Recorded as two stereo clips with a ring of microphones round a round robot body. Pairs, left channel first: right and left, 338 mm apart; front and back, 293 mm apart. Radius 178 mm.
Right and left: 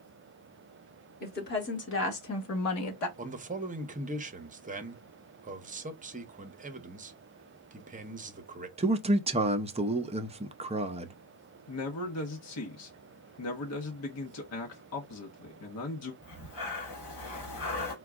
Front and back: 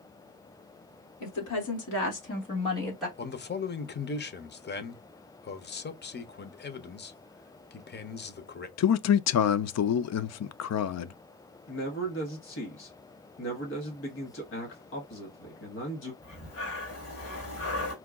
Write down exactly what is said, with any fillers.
If the peasants had asked him for money at that... On the following conditions, then, of subsequent evidence depends the correct... Two or three times the little infant cried. Never does it cease. Never does it begin to act oppositely, and undo...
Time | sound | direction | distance
1.2 | a woman speaking | 30° right | 2.5 m
3.2 | a man speaking | 35° left | 0.9 m
8.8 | a man speaking | 20° left | 0.6 m
11.7 | a man speaking | 50° right | 1.0 m
16.2 | breathing | 50° right | 2.0 m